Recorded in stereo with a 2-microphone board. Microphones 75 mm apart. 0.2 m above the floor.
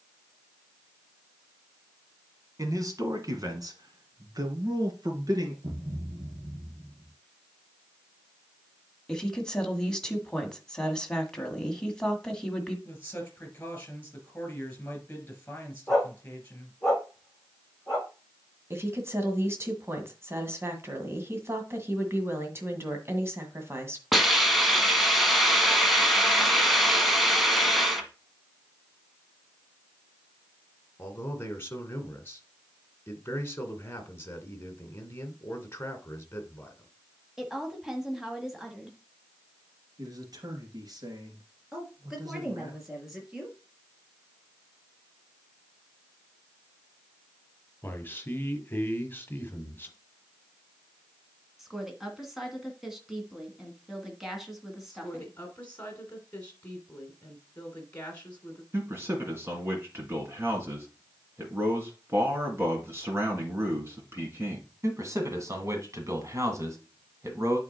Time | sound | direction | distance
2.6 | a man speaking | 50° right (ahead or behind) | 1.6 m
5.6 | a thud | 75° right (ahead or behind) | 1.9 m
9.1 | a woman speaking | 5° left (ahead or behind) | 1.6 m
12.8 | a man speaking | 20° left (ahead or behind) | 3.5 m
15.9 | a dog barking | 5° left (ahead or behind) | 5 m
18.7 | a woman speaking | 35° right (ahead or behind) | 1.7 m
24.1 | a hiss | 5° right (ahead or behind) | 1.5 m
31.0 | a man speaking | 25° left (ahead or behind) | 1.7 m
37.4 | a woman speaking | 5° right (ahead or behind) | 1.2 m
40.0 | a man speaking | 55° right (ahead or behind) | 3 m
41.7 | a woman speaking | 10° right (ahead or behind) | 3.5 m
47.8 | a man speaking | 25° left (ahead or behind) | 1.2 m
51.6 | a woman speaking | 5° right (ahead or behind) | 2 m
54.9 | a woman speaking | 20° left (ahead or behind) | 2 m
58.7 | a man speaking | 35° right (ahead or behind) | 1.9 m
64.8 | a man speaking | 40° right (ahead or behind) | 2 m